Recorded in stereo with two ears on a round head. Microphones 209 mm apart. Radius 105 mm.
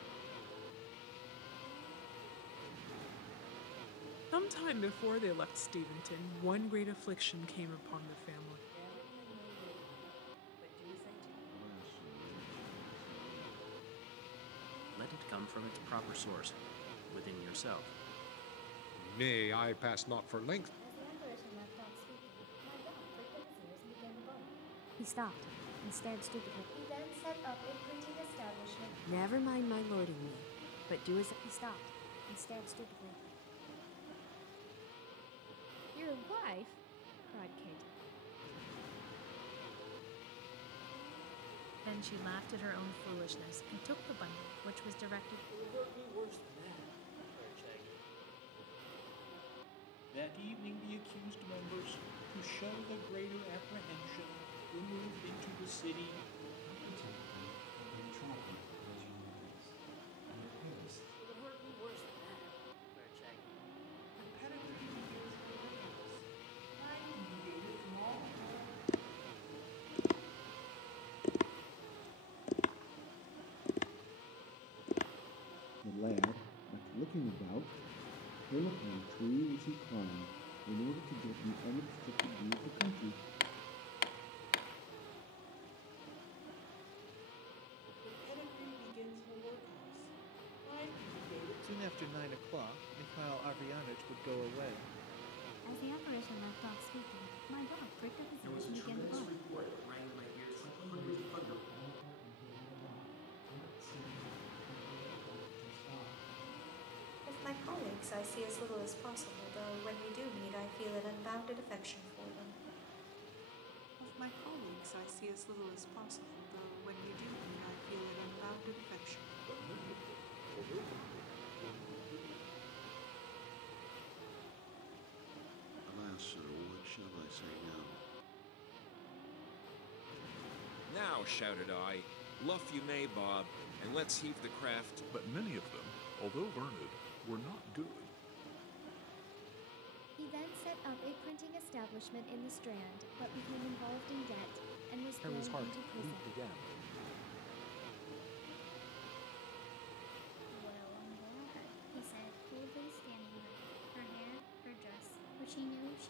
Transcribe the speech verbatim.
Sometime before they left Steventon, one great affliction came upon the family. Let it come from its proper source, within yourself. Nay, I pass not for length. He stopped and stared stupidly. He then set up a printing establishment. Never mind my lording me, but do as he stopped and stared stupidly. Your wife? Cried Kate. Then she laughed at her own foolishness and took the bundle, which was directed. It would hurt me worse than that, cried Shaggy. That evening the accused members, to show the greater apprehension, were moved into the city. It would hurt me worse than that, cried Shaggy. The pedigree begins with the house. I mediated from all the The lad, after looking about, came upon a tree which he climbed in order to get an unobstructed view of the country. The pedigree begins in the workhouse. I indicated. Soon after nine o'clock, Mikhail Averyanich would go away. As the apparition left off speaking, my dog pricked up his ears and began to bark. Report that rang in my ears like hundreds of thunder. With my colleagues, I see as little as possible, though when we do meet, I feel an unbounded affection for them. With my colleagues, I see as little as possible, though when we do meet, I feel an unbounded affection. Alas, sir, what shall I say now? Now, shouted I, luff you may, Bob, and let's heave the craft. But many of them, although learned, were not good. He then set up a printing establishment in the Strand, but became involved in debt and was thrown into prison. Again. Well, I'm glad, he said, coldly standing there, her hair, her dress, which he knew she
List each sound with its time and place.
4.3 s a woman speaking: 50° left (ahead or behind), 0.6 m
8.7 s a woman speaking: 40° right (ahead or behind), 8 m
11.5 s a man speaking: 60° right (ahead or behind), 1.4 m
14.9 s a man speaking: 60° right (ahead or behind), 1.0 m
19.0 s a man speaking: 45° left (ahead or behind), 0.6 m
20.8 s a woman speaking: 15° right (ahead or behind), 5.5 m
25.0 s a woman speaking: 10° right (ahead or behind), 1.0 m
26.7 s a woman speaking: centre (ahead or behind), 7.5 m
29.1 s a woman speaking: 55° left (ahead or behind), 0.5 m
31.4 s a woman speaking: 10° left (ahead or behind), 1.1 m
36.0 s a woman speaking: 35° right (ahead or behind), 0.8 m
41.9 s a woman speaking: 60° right (ahead or behind), 0.9 m
45.5 s a man speaking: 30° right (ahead or behind), 3 m
50.1 s a man speaking: 35° left (ahead or behind), 2.5 m
56.6 s a man speaking: 85° right, 6.5 m
61.2 s a man speaking: centre (ahead or behind), 4 m
64.2 s a woman speaking: 50° right (ahead or behind), 9 m
68.9 s tapping: 30° left (ahead or behind), 0.8 m
75.8 s a man speaking: 30° left (ahead or behind), 1.8 m
82.2 s hammering: 40° left (ahead or behind), 1.3 m
88.0 s a woman speaking: 25° left (ahead or behind), 4 m
91.6 s a man speaking: 30° right (ahead or behind), 0.7 m
95.7 s a woman speaking: 70° left (ahead or behind), 2 m
98.4 s a man speaking: 60° left (ahead or behind), 9.5 m
100.5 s a man speaking: 30° left (ahead or behind), 9.5 m
107.3 s a woman speaking: centre (ahead or behind), 6.5 m
114.0 s a woman speaking: 75° right (ahead or behind), 3 m
119.5 s a man speaking: 25° right (ahead or behind), 4.5 m
125.9 s a man speaking: 60° right (ahead or behind), 2.5 m
130.9 s a man speaking: 45° left (ahead or behind), 0.5 m
135.1 s a man speaking: centre (ahead or behind), 0.6 m
140.2 s a woman speaking: 40° right (ahead or behind), 1.7 m
145.2 s a man speaking: 15° right (ahead or behind), 0.9 m
150.5 s a woman speaking: 40° left (ahead or behind), 3 m